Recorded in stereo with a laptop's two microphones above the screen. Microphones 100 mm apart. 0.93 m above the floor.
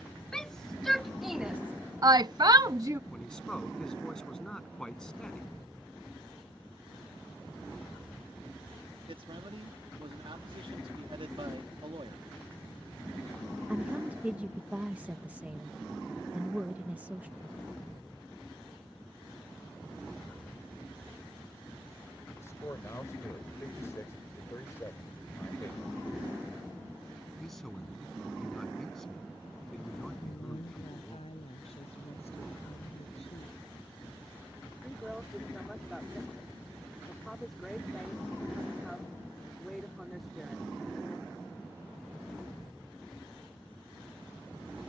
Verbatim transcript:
Mister Penis, I found you. When he spoke, his voice was not quite steady. Its remedy was an application to be headed by a lawyer. "I've come to bid you goodbye," said the sailor, and would in his social Score now stood fifty-six to thirty-seven in my favor. This, however, did not vex me. It would not be uncomfortable. You girls didn't know much about Nick, but Papa's great faith and Honey's house weighed upon their spirits.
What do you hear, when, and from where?
0.3 s a shout: 10° left (ahead or behind); by 3.0 s 35° right (ahead or behind)
3.1 s a man speaking: 5° left (ahead or behind)
9.1 s a man speaking: 55° right (ahead or behind)
13.7 s a woman speaking: 15° right (ahead or behind)
22.4 s a man speaking: 30° left (ahead or behind)
27.4 s a man speaking: 5° left (ahead or behind)
30.2 s a woman speaking: 85° left
34.8 s a woman speaking: centre (ahead or behind)